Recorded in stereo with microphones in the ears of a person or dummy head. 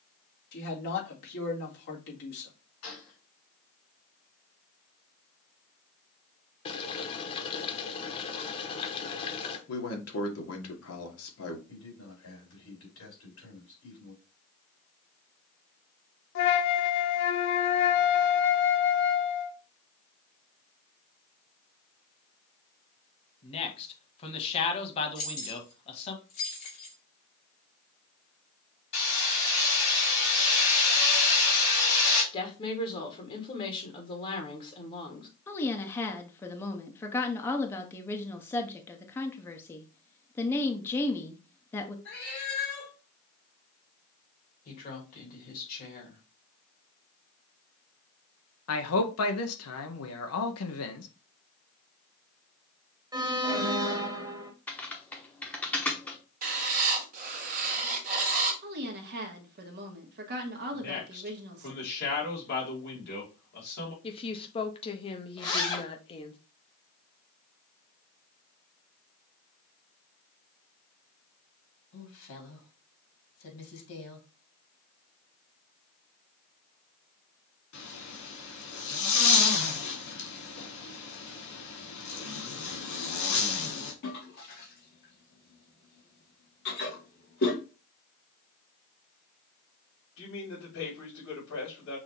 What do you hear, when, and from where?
0.5 s a man speaking: 65° left (ahead or behind), 2.0 m
2.8 s a gunshot: 80° left, 3 m
6.7 s boiling: 35° left (ahead or behind), 1.0 m
9.7 s a man speaking: 80° left, 1.5 m
11.7 s a man speaking: 65° left (ahead or behind), 4 m
16.4 s a flute: 65° left (ahead or behind), 0.5 m
23.4 s a man speaking: 35° left (ahead or behind), 1.3 m
25.1 s keys jangling: 50° left (ahead or behind), 1.4 m
28.9 s hammering: 55° left (ahead or behind), 4 m
32.3 s a woman speaking: 35° left (ahead or behind), 1.1 m
35.5 s a woman speaking: 15° left (ahead or behind), 0.7 m
42.0 s a cat meowing: 65° left (ahead or behind), 2.5 m
44.6 s a woman speaking: 45° left (ahead or behind), 2 m
48.7 s a man speaking: 80° left, 0.8 m
53.1 s an alarm: 20° right (ahead or behind), 0.9 m
54.7 s typing on a keyboard: 10° left (ahead or behind), 0.9 m
56.4 s writing: 45° right (ahead or behind), 1.6 m
58.6 s a woman speaking: 55° right (ahead or behind), 1.3 m
60.7 s a man speaking: 60° left (ahead or behind), 2.5 m
64.0 s a woman speaking: 30° left (ahead or behind), 0.7 m
65.4 s a zipper: 25° left (ahead or behind), 1.4 m
71.9 s a woman speaking: 85° left, 2.5 m
77.7 s a zipper: 80° left, 2.5 m
84.0 s a toilet flushing: 60° left (ahead or behind), 2 m
90.2 s a man speaking: 70° left (ahead or behind), 3.5 m